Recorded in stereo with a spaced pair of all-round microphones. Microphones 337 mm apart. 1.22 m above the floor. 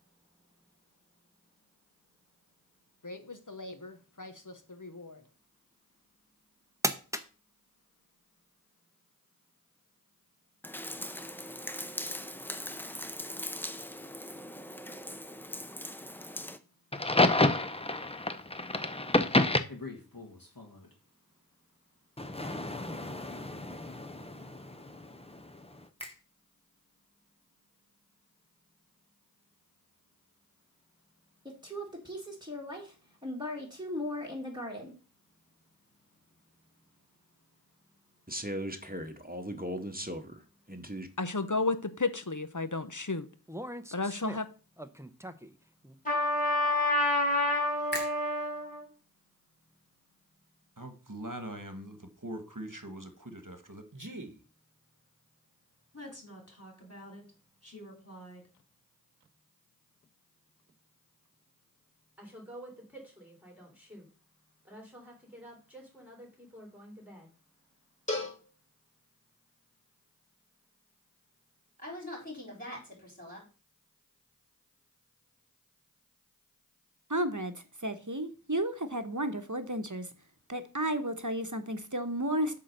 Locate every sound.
3.0 s a woman speaking: 65° left (ahead or behind), 1.2 m
6.8 s crumpling: 10° right (ahead or behind), 0.7 m
10.6 s dripping: 5° left (ahead or behind), 0.6 m
16.9 s a crack: 20° left (ahead or behind), 0.5 m
19.7 s a man speaking: 80° left, 1.7 m
22.2 s an explosion: 15° left (ahead or behind), 0.6 m
26.0 s a finger snap: 15° left (ahead or behind), 1.5 m
31.4 s a woman speaking: 15° right (ahead or behind), 1.5 m
38.3 s a man speaking: 25° right (ahead or behind), 1.0 m
41.2 s a woman speaking: 60° left (ahead or behind), 0.8 m
43.5 s a man speaking: 10° right (ahead or behind), 0.6 m
46.0 s a trumpet: 25° left (ahead or behind), 4 m
47.9 s a finger snap: 30° left (ahead or behind), 2.5 m
50.8 s a man speaking: 65° right (ahead or behind), 1.2 m
53.9 s a man speaking: 60° right (ahead or behind), 1.0 m
55.9 s a woman speaking: 45° left (ahead or behind), 3 m
62.2 s a woman speaking: 5° right (ahead or behind), 3.5 m
68.1 s a cowbell: 20° left (ahead or behind), 4 m
71.8 s a woman speaking: 25° left (ahead or behind), 4.5 m
77.1 s a woman speaking: 60° right (ahead or behind), 0.9 m